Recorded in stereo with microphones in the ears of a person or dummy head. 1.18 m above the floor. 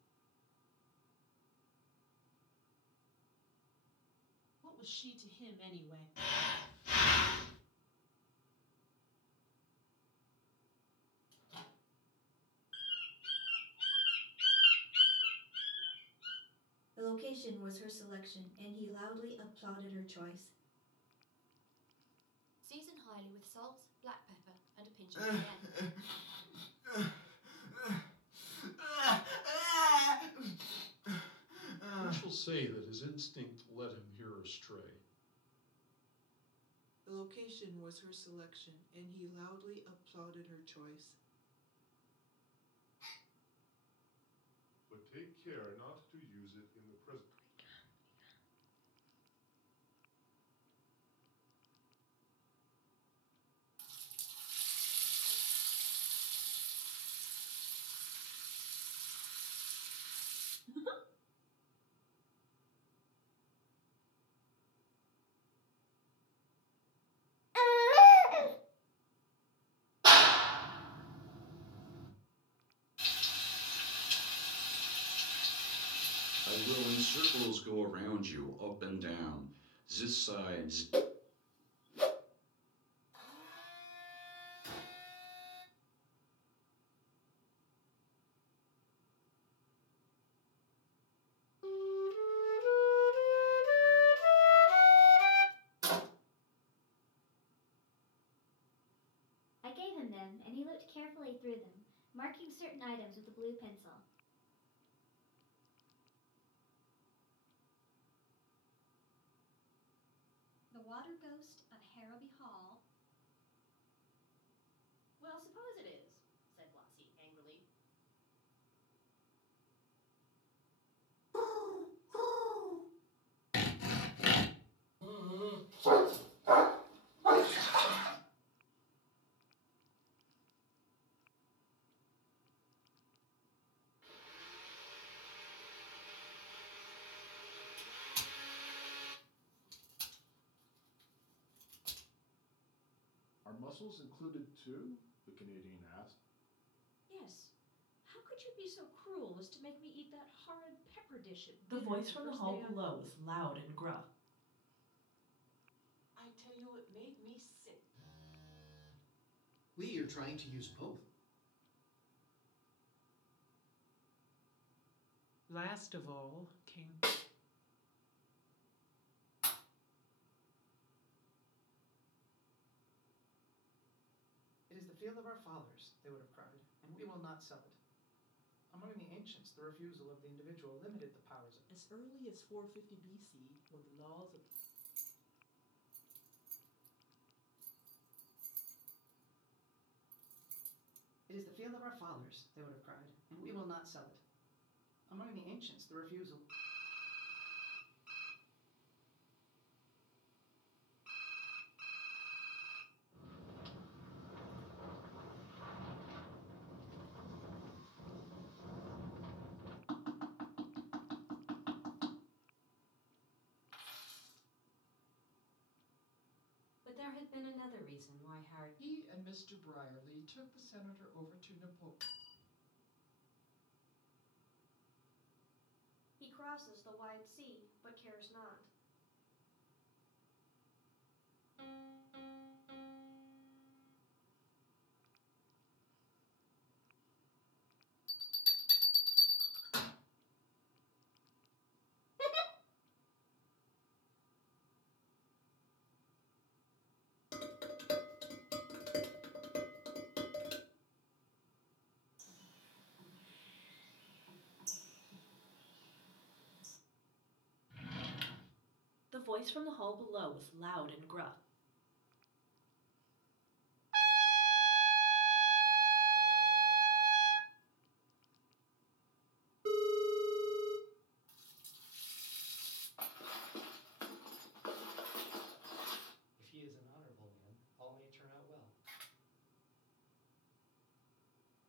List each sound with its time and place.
4.6 s a woman speaking: 40° left (ahead or behind), 1.3 m; by 6.1 s 5° left (ahead or behind), 0.9 m
6.2 s breathing: 50° left (ahead or behind), 0.7 m
11.3 s a microwave: 25° left (ahead or behind), 0.7 m
12.7 s a bird: 30° left (ahead or behind), 0.6 m
17.0 s a woman speaking: 30° right (ahead or behind), 1.0 m
22.6 s a woman speaking: 75° right (ahead or behind), 0.6 m
25.1 s crying: 85° left, 0.9 m
32.0 s a man speaking: 35° left (ahead or behind), 1.0 m
37.1 s a woman speaking: 30° right (ahead or behind), 0.7 m
43.0 s a gasp: 15° left (ahead or behind), 1.3 m
44.9 s a man speaking: 50° left (ahead or behind), 1.6 m
47.3 s whispering: 60° left (ahead or behind), 0.5 m
53.8 s a running tap: 60° right (ahead or behind), 0.6 m
60.7 s a giggle: 15° right (ahead or behind), 0.5 m
67.5 s a baby crying: 15° left (ahead or behind), 0.5 m
70.0 s a clap: 20° right (ahead or behind), 0.7 m
73.0 s frying: 45° left (ahead or behind), 1.8 m
76.5 s a man speaking: 45° right (ahead or behind), 0.6 m
80.9 s a whoosh: 10° left (ahead or behind), 0.5 m
83.1 s a blender: 10° left (ahead or behind), 0.7 m
84.6 s a gunshot: 15° left (ahead or behind), 1.4 m
91.6 s a flute: 85° left, 0.5 m
95.8 s a door slam: 20° right (ahead or behind), 0.8 m
99.6 s a woman speaking: 20° left (ahead or behind), 1.0 m
110.7 s a woman speaking: 30° left (ahead or behind), 0.8 m
115.2 s a woman speaking: 50° left (ahead or behind), 1.1 m
121.3 s a bird: 15° left (ahead or behind), 0.7 m
123.5 s sawing: 75° left (ahead or behind), 0.5 m
125.0 s a dog barking: 40° right (ahead or behind), 1.0 m
127.3 s a splash: 50° right (ahead or behind), 0.8 m
134.0 s a blender: 15° right (ahead or behind), 0.8 m
138.2 s scissors: 30° right (ahead or behind), 1.0 m
143.4 s a man speaking: 40° left (ahead or behind), 0.6 m
147.1 s a woman speaking: 35° left (ahead or behind), 0.6 m
151.7 s a woman speaking: 50° right (ahead or behind), 0.8 m
156.2 s a woman speaking: 5° right (ahead or behind), 1.3 m
157.9 s a phone buzzing: 35° right (ahead or behind), 0.9 m
159.8 s a man speaking: 45° left (ahead or behind), 1.7 m
165.5 s a woman speaking: 20° left (ahead or behind), 0.5 m
167.0 s a snare drum: 10° left (ahead or behind), 0.6 m
169.4 s a pop: 50° left (ahead or behind), 0.9 m
174.7 s a man speaking: 5° left (ahead or behind), 1.2 m
181.7 s a woman speaking: 40° left (ahead or behind), 0.6 m
184.5 s keys jangling: 30° right (ahead or behind), 0.5 m
191.3 s a man speaking: 30° right (ahead or behind), 0.5 m
196.5 s typing on a keyboard: 5° right (ahead or behind), 1.0 m
203.1 s snoring: 10° right (ahead or behind), 1.1 m
209.9 s tapping: 5° left (ahead or behind), 1.7 m
213.7 s a dropped coin: 10° right (ahead or behind), 1.6 m
216.8 s a woman speaking: 40° left (ahead or behind), 1.6 m
218.8 s a woman speaking: 60° left (ahead or behind), 1.2 m
222.0 s cutlery clinking: 70° left (ahead or behind), 0.9 m
226.2 s a woman speaking: 10° left (ahead or behind), 1.2 m
231.6 s a piano: 60° right (ahead or behind), 0.8 m
238.1 s a bell: 55° left (ahead or behind), 1.2 m
242.2 s a giggle: 35° left (ahead or behind), 0.7 m
247.3 s dishes clattering: 55° left (ahead or behind), 1.0 m
252.2 s a bird: 60° right (ahead or behind), 0.8 m
257.7 s a drawer: 5° left (ahead or behind), 1.0 m
259.1 s a woman speaking: 40° right (ahead or behind), 0.6 m
263.9 s a trumpet: 60° right (ahead or behind), 0.5 m
269.6 s a phone ringing: 40° right (ahead or behind), 0.5 m
271.3 s a running tap: 25° left (ahead or behind), 1.1 m
273.0 s dishes clattering: 15° left (ahead or behind), 0.6 m
276.4 s a man speaking: 35° right (ahead or behind), 1.1 m
278.8 s a camera shutter: 5° right (ahead or behind), 0.9 m